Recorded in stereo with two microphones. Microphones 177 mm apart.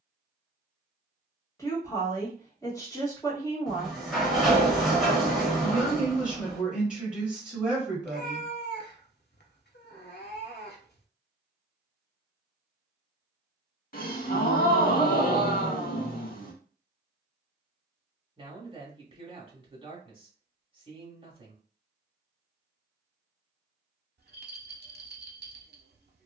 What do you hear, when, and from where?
1.6 s a woman speaking: 20° left (ahead or behind), 1.2 m
3.7 s a sliding door: centre (ahead or behind), 1.0 m
5.6 s a woman speaking: 5° right (ahead or behind), 1.5 m
8.0 s a cat meowing: 75° left (ahead or behind), 0.6 m
13.9 s a gasp: 55° left (ahead or behind), 0.6 m
18.4 s a man speaking: 30° right (ahead or behind), 1.1 m
24.2 s a rattle: 65° right (ahead or behind), 0.6 m